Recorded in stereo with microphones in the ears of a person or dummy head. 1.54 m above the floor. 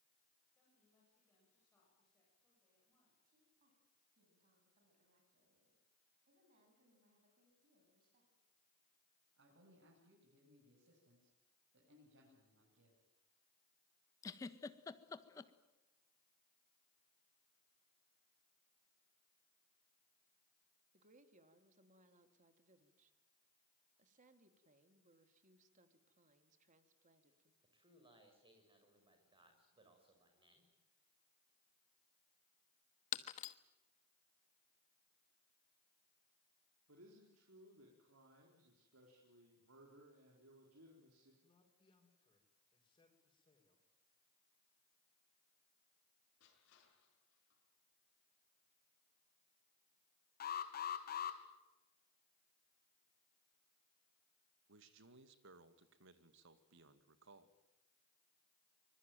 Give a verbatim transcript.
Cammina gigante usate certo vero, ma ci sta, sì, diciamo che something actually isn't that dramatic? It's really respect. I only asked you to give me the assistance that any gentleman might give. The graveyard was a mile outside the village. A sandy plain where a few stunted pines transplanted from... The true lie is hated not only by the gods, but also by men. But is it true that crimes, especially murder and illegitimacy, not the anchor and set the sail? Wished Julius Beryl to commit himself beyond recall.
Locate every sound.
0.5 s a woman speaking: 15° left (ahead or behind), 9 m
3.2 s a woman speaking: 40° right (ahead or behind), 9.5 m
9.4 s a man speaking: 80° right, 8.5 m
14.2 s a giggle: 15° left (ahead or behind), 1.4 m
20.9 s a woman speaking: 45° right (ahead or behind), 3 m
27.6 s a man speaking: 20° right (ahead or behind), 6 m
33.1 s breaking glass: 35° left (ahead or behind), 1.1 m
36.9 s a man speaking: 85° right, 4.5 m
41.4 s a man speaking: 25° left (ahead or behind), 5 m
46.4 s crushing: 80° left, 7 m
50.4 s an alarm: 50° left (ahead or behind), 2.5 m
54.7 s a man speaking: 65° right (ahead or behind), 2 m